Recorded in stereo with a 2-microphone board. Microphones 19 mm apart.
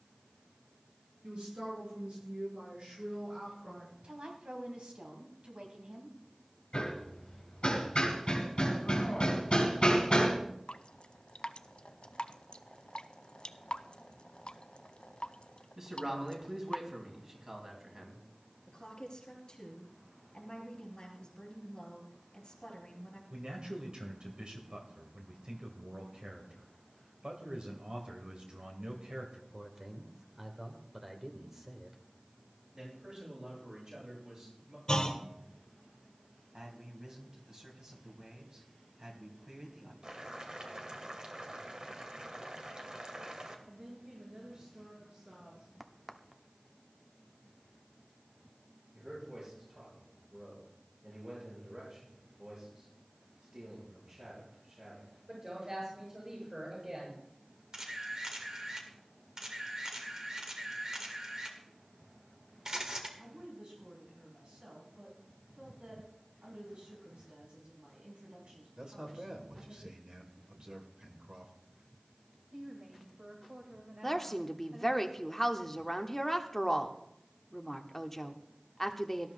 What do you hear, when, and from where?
1.2 s a man speaking: 75° right (ahead or behind), 7 m; by 3.9 s 65° right (ahead or behind), 8 m
4.0 s a woman speaking: 75° right (ahead or behind), 3 m
6.7 s hammering: 50° left (ahead or behind), 3 m
10.7 s dripping: 60° left (ahead or behind), 0.6 m
15.8 s a man speaking: 20° right (ahead or behind), 3 m
18.7 s a woman speaking: 45° left (ahead or behind), 4.5 m
23.3 s a man speaking: 60° right (ahead or behind), 2 m
29.5 s a man speaking: 25° right (ahead or behind), 1.9 m
32.7 s a man speaking: 35° right (ahead or behind), 8.5 m
34.9 s a clunk: 35° left (ahead or behind), 1.4 m
36.5 s a man speaking: 30° right (ahead or behind), 3 m
40.0 s boiling: 40° right (ahead or behind), 1.5 m
43.7 s a woman speaking: 45° right (ahead or behind), 7 m
45.8 s a crack: 5° right (ahead or behind), 0.8 m
48.9 s a man speaking: 45° right (ahead or behind), 8.5 m
55.3 s a woman speaking: 25° right (ahead or behind), 9 m
57.7 s a camera shutter: 30° right (ahead or behind), 1.7 m
63.2 s a woman speaking: 70° right (ahead or behind), 4.5 m
68.8 s a man speaking: 50° right (ahead or behind), 2.5 m
72.5 s a woman speaking: 50° right (ahead or behind), 1.9 m
74.0 s a woman speaking: 10° left (ahead or behind), 1.0 m